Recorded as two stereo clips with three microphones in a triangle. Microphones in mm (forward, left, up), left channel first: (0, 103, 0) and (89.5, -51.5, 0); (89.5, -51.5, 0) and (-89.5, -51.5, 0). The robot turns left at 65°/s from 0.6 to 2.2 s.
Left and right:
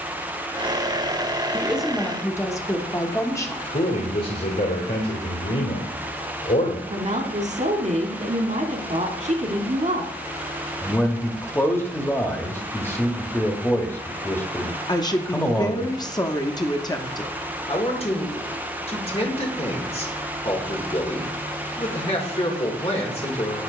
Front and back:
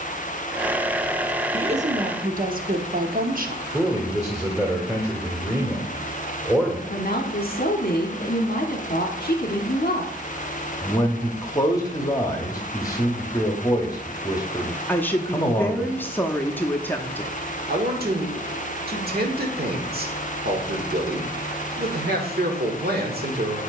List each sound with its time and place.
1.5 s a woman speaking: 130° right, 0.9 m; by 3.6 s 170° right, 0.9 m
3.7 s a man speaking: 110° left, 1.4 m
6.9 s a woman speaking: 15° right, 1.1 m
10.8 s a man speaking: 55° left, 0.9 m
14.9 s a woman speaking: 70° left, 0.6 m
17.7 s a man speaking: 170° left, 1.3 m